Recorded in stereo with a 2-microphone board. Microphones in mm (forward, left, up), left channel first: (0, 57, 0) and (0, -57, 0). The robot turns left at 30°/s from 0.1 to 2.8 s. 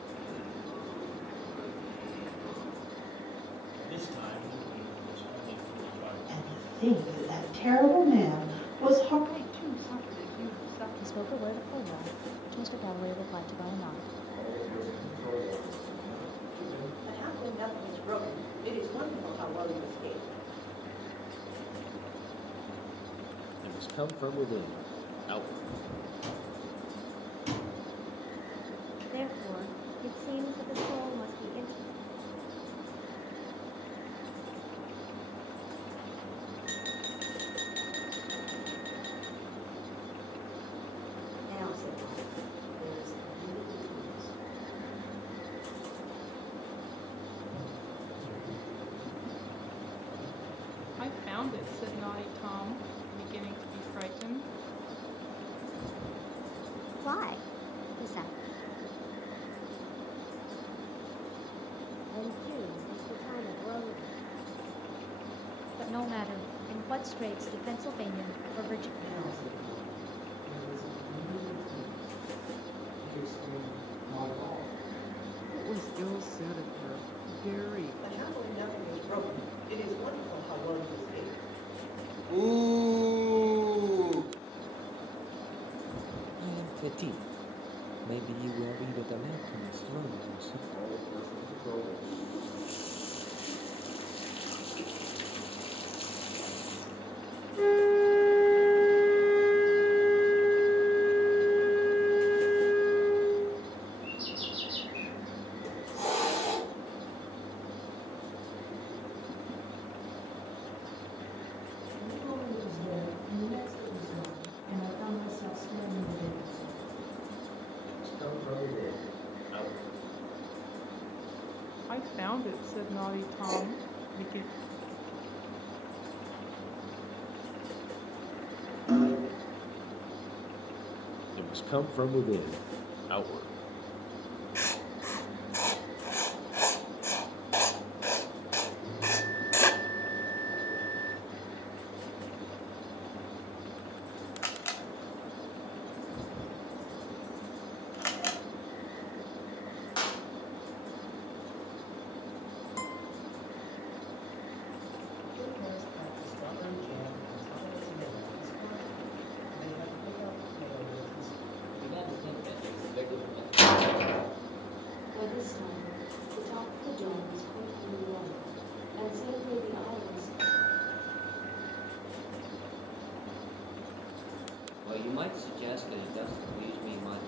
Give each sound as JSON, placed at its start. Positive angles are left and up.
{"t": 3.8, "sound": "a man speaking", "side_deg": -85, "distance_m": 4.0}
{"t": 6.3, "sound": "a woman speaking", "side_deg": -75, "distance_m": 5.5}
{"t": 9.2, "sound": "a woman speaking", "side_deg": 15, "distance_m": 1.5}
{"t": 11.0, "sound": "a woman speaking", "side_deg": 35, "distance_m": 0.6}
{"t": 14.3, "sound": "a man speaking", "side_deg": -55, "distance_m": 7.0}
{"t": 17.1, "sound": "a woman speaking", "side_deg": -45, "distance_m": 3.5}
{"t": 23.6, "sound": "a man speaking", "side_deg": 50, "distance_m": 0.8}
{"t": 26.2, "sound": "an alarm clock", "side_deg": -75, "distance_m": 4.5}
{"t": 29.1, "sound": "a woman speaking", "side_deg": -20, "distance_m": 0.9}
{"t": 30.8, "sound": "a gunshot", "side_deg": -65, "distance_m": 6.5}
{"t": 36.6, "sound": "tapping", "side_deg": -15, "distance_m": 3.5}
{"t": 41.5, "sound": "a woman speaking", "side_deg": -35, "distance_m": 4.0}
{"t": 47.5, "sound": "footsteps", "side_deg": -80, "distance_m": 4.5}
{"t": 51.0, "sound": "a woman speaking", "side_deg": -5, "distance_m": 1.6}
{"t": 57.0, "sound": "a woman speaking", "side_deg": 25, "distance_m": 0.5}
{"t": 62.1, "sound": "a woman speaking", "side_deg": 25, "distance_m": 0.6}
{"t": 65.8, "sound": "a woman speaking", "side_deg": 0, "distance_m": 0.9}
{"t": 69.0, "sound": "a woman speaking", "side_deg": -60, "distance_m": 6.0}
{"t": 73.0, "sound": "a man speaking", "side_deg": -50, "distance_m": 6.0}
{"t": 75.5, "sound": "a woman speaking", "side_deg": -5, "distance_m": 0.5}
{"t": 78.0, "sound": "a woman speaking", "side_deg": 80, "distance_m": 5.0}
{"t": 82.3, "sound": "a shout", "side_deg": -60, "distance_m": 0.7}
{"t": 86.4, "sound": "a man speaking", "side_deg": -55, "distance_m": 0.5}
{"t": 90.7, "sound": "a man speaking", "side_deg": 25, "distance_m": 1.8}
{"t": 92.0, "sound": "a running tap", "side_deg": 55, "distance_m": 1.4}
{"t": 97.6, "sound": "a flute", "side_deg": 5, "distance_m": 1.3}
{"t": 104.0, "sound": "a bird", "side_deg": -55, "distance_m": 4.0}
{"t": 105.6, "sound": "a hiss", "side_deg": 70, "distance_m": 4.5}
{"t": 112.0, "sound": "a woman speaking", "side_deg": -55, "distance_m": 6.5}
{"t": 117.9, "sound": "a man speaking", "side_deg": 60, "distance_m": 4.0}
{"t": 121.9, "sound": "a woman speaking", "side_deg": 20, "distance_m": 0.5}
{"t": 123.4, "sound": "writing", "side_deg": -30, "distance_m": 0.9}
{"t": 128.9, "sound": "hammering", "side_deg": -30, "distance_m": 1.3}
{"t": 131.4, "sound": "a man speaking", "side_deg": 50, "distance_m": 0.5}
{"t": 134.6, "sound": "writing", "side_deg": 20, "distance_m": 0.8}
{"t": 138.9, "sound": "a bell", "side_deg": 25, "distance_m": 3.5}
{"t": 144.4, "sound": "a camera shutter", "side_deg": 20, "distance_m": 1.7}
{"t": 150.0, "sound": "a clap", "side_deg": 40, "distance_m": 4.0}
{"t": 152.8, "sound": "a guitar", "side_deg": 30, "distance_m": 0.8}
{"t": 155.4, "sound": "a man speaking", "side_deg": 80, "distance_m": 5.0}
{"t": 161.7, "sound": "a man speaking", "side_deg": -65, "distance_m": 4.0}
{"t": 163.5, "sound": "a door slam", "side_deg": 55, "distance_m": 2.0}
{"t": 165.1, "sound": "a woman speaking", "side_deg": -50, "distance_m": 3.5}
{"t": 170.4, "sound": "a chime", "side_deg": -65, "distance_m": 7.5}
{"t": 174.8, "sound": "a man speaking", "side_deg": -55, "distance_m": 1.3}